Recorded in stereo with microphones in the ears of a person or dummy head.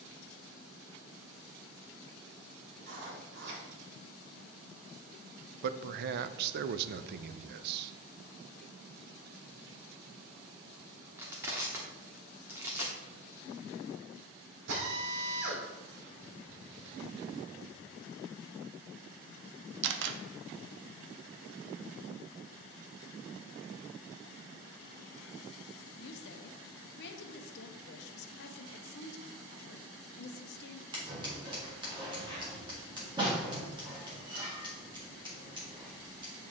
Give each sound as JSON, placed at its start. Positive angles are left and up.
{"t": 2.8, "sound": "writing", "side_deg": -65, "distance_m": 2.5}
{"t": 5.6, "sound": "a man speaking", "side_deg": -60, "distance_m": 0.5}
{"t": 11.2, "sound": "crushing", "side_deg": -15, "distance_m": 0.9}
{"t": 14.7, "sound": "a drill", "side_deg": -75, "distance_m": 2.5}
{"t": 19.8, "sound": "a camera shutter", "side_deg": -70, "distance_m": 0.8}
{"t": 26.0, "sound": "a woman speaking", "side_deg": 60, "distance_m": 1.0}
{"t": 30.9, "sound": "scissors", "side_deg": -25, "distance_m": 1.9}